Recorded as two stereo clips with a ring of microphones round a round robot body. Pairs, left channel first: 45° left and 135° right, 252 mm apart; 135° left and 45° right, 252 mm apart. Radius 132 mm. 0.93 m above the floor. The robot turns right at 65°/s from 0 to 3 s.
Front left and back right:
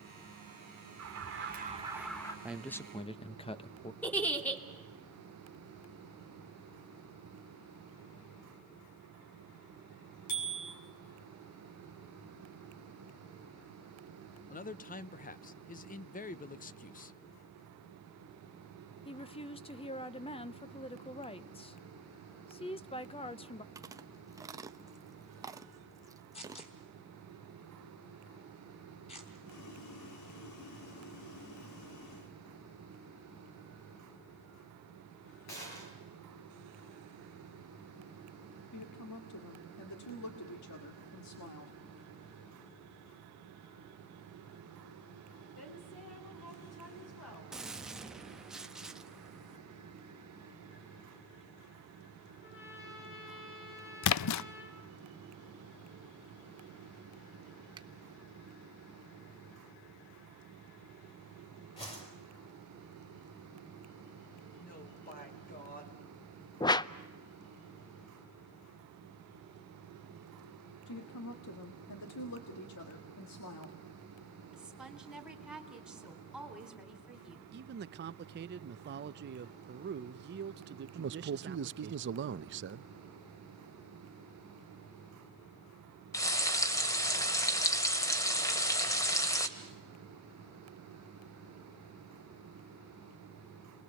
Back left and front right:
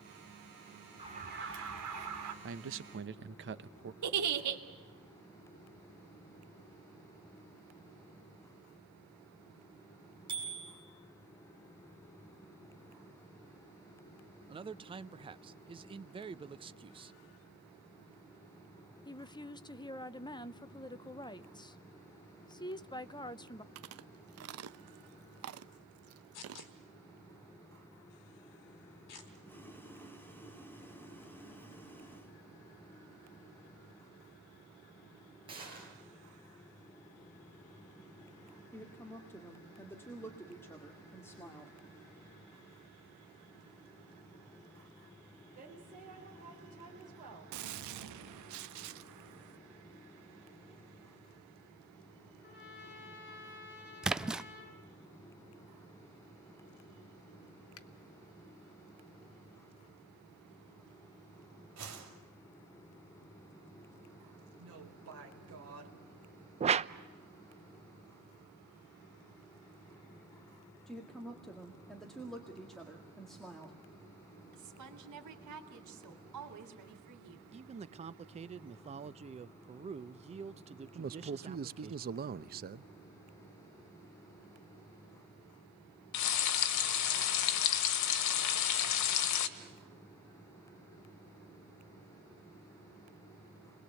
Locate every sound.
1.0 s an alarm: 115° right, 3 m; by 2.3 s 30° right, 3 m
2.4 s a man speaking: 55° right, 1.1 m; by 3.9 s 20° right, 1.1 m
4.0 s a giggle: 40° right, 2.5 m
10.3 s a bicycle bell: 25° left, 6.5 m
14.5 s a man speaking: 10° left, 0.6 m
19.1 s a woman speaking: 85° left, 0.8 m
23.8 s chewing: 60° right, 0.7 m
26.3 s tearing paper: 110° left, 3.5 m
29.5 s boiling: 55° left, 2.0 m
35.5 s a gunshot: 25° left, 9.5 m
38.7 s a woman speaking: 55° left, 2.0 m
45.5 s a woman speaking: 15° left, 4.5 m
47.5 s a gunshot: 45° right, 0.9 m
52.4 s a trumpet: 85° left, 5 m
54.0 s a splash: 40° left, 0.5 m
57.8 s a finger snap: 155° left, 1.0 m
61.8 s a whoosh: 20° right, 5 m
64.6 s a woman speaking: 10° right, 4.5 m
66.6 s a whoosh: 10° right, 0.6 m
70.9 s a woman speaking: 45° left, 2 m
74.5 s a woman speaking: 45° right, 3.5 m
77.5 s a man speaking: 105° right, 0.5 m
81.0 s a man speaking: 95° right, 0.6 m
86.1 s frying: 120° left, 1.2 m